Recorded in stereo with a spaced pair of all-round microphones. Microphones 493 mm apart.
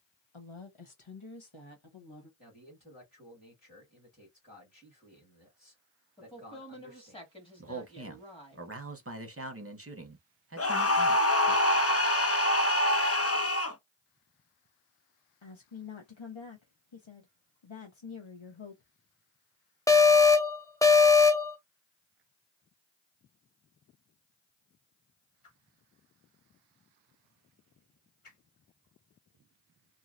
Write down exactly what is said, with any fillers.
A love as tender as that of a lover. Now the intellectual nature imitates God chiefly in this. The fulfillment of the second has not yet arrived. Aroused by the shouting and shooting, had Ask me not to come back, he said. That's nearer your hope.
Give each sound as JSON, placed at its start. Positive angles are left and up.
{"t": 0.3, "sound": "a woman speaking", "side_deg": 70, "distance_m": 1.0}
{"t": 2.4, "sound": "a man speaking", "side_deg": 15, "distance_m": 1.8}
{"t": 6.2, "sound": "a woman speaking", "side_deg": 10, "distance_m": 1.7}
{"t": 7.6, "sound": "a man speaking", "side_deg": -25, "distance_m": 0.9}
{"t": 10.6, "sound": "a scream", "side_deg": 30, "distance_m": 0.6}
{"t": 15.4, "sound": "a woman speaking", "side_deg": 65, "distance_m": 0.8}
{"t": 19.9, "sound": "an alarm", "side_deg": 5, "distance_m": 0.5}
{"t": 25.4, "sound": "a whoosh", "side_deg": 80, "distance_m": 1.2}